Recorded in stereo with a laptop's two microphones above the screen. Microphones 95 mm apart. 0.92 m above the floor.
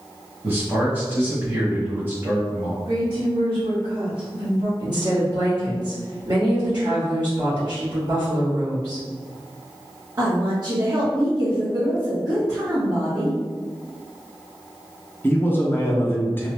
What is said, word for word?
The sparks disappeared into its dark maw. Great timbers were cut and broken. Instead of blankets, many of the travelers thought that sheep were buffalo robes. I want you to help me give the girls a good time, Bobby. He was a man of intent.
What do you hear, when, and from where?
0.4 s a man speaking: 20° right (ahead or behind), 1.5 m
2.9 s a woman speaking: 55° right (ahead or behind), 1.3 m
4.8 s a woman speaking: 45° right (ahead or behind), 1.9 m
10.2 s a woman speaking: 40° right (ahead or behind), 1.2 m
15.2 s a man speaking: 20° left (ahead or behind), 0.8 m